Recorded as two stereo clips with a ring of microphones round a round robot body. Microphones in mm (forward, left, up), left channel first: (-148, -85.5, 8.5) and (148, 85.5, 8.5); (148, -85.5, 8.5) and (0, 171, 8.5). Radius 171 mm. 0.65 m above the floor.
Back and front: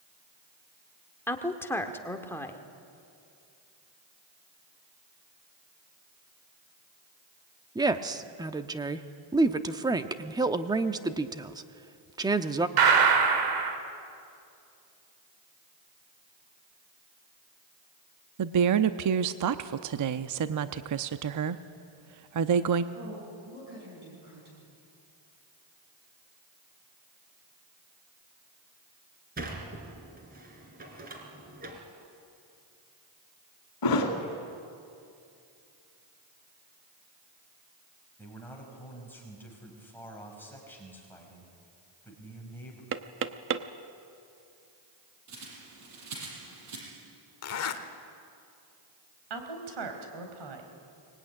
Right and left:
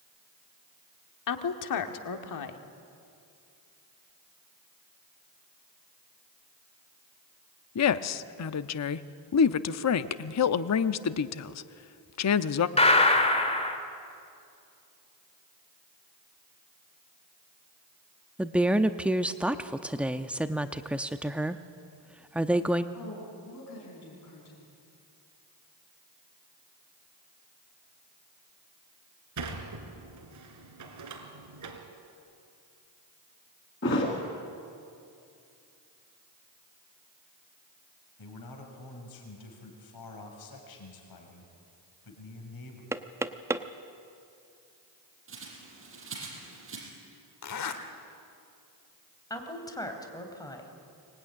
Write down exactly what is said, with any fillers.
Apple tart or pie? Yes, added Jerry. Leave it to Frank, and he'll arrange the details. Chances are... The Baron appears thoughtful today, said Monte Cristo to her. Are they going... Oh, look at her in the cartoon. They were not opponents from different far-off sections fighting, but near neighbors. Apple tart or pie?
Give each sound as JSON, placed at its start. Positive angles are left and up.
{"t": 1.3, "sound": "a woman speaking", "azimuth_deg": -65, "distance_m": 1.6}
{"t": 7.8, "sound": "a woman speaking", "azimuth_deg": -45, "distance_m": 0.8}
{"t": 12.8, "sound": "a gunshot", "azimuth_deg": 10, "distance_m": 2.5}
{"t": 18.4, "sound": "a woman speaking", "azimuth_deg": 35, "distance_m": 0.7}
{"t": 22.9, "sound": "a woman speaking", "azimuth_deg": -30, "distance_m": 7.0}
{"t": 29.4, "sound": "a sliding door", "azimuth_deg": 95, "distance_m": 3.0}
{"t": 33.8, "sound": "a thud", "azimuth_deg": -120, "distance_m": 3.0}
{"t": 38.2, "sound": "a man speaking", "azimuth_deg": -65, "distance_m": 5.0}
{"t": 42.9, "sound": "knocking", "azimuth_deg": 45, "distance_m": 0.9}
{"t": 45.3, "sound": "a bird", "azimuth_deg": 75, "distance_m": 6.5}
{"t": 47.4, "sound": "a zipper", "azimuth_deg": -105, "distance_m": 1.4}
{"t": 49.3, "sound": "a woman speaking", "azimuth_deg": 20, "distance_m": 4.0}